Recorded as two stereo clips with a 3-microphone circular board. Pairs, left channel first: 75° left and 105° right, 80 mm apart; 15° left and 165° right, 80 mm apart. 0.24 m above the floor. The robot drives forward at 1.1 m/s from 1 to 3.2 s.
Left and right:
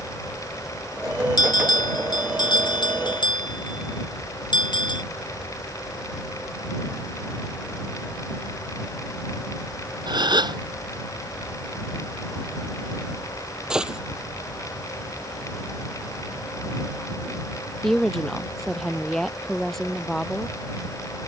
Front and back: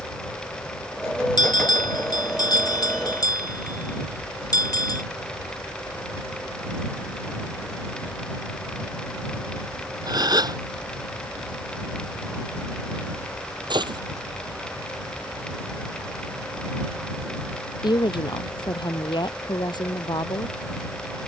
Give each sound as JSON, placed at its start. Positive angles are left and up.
{"t": 1.4, "sound": "a bell", "azimuth_deg": 45}
{"t": 10.1, "sound": "a gasp", "azimuth_deg": -130}
{"t": 13.7, "sound": "a gunshot", "azimuth_deg": 175}
{"t": 17.8, "sound": "a woman speaking", "azimuth_deg": -10}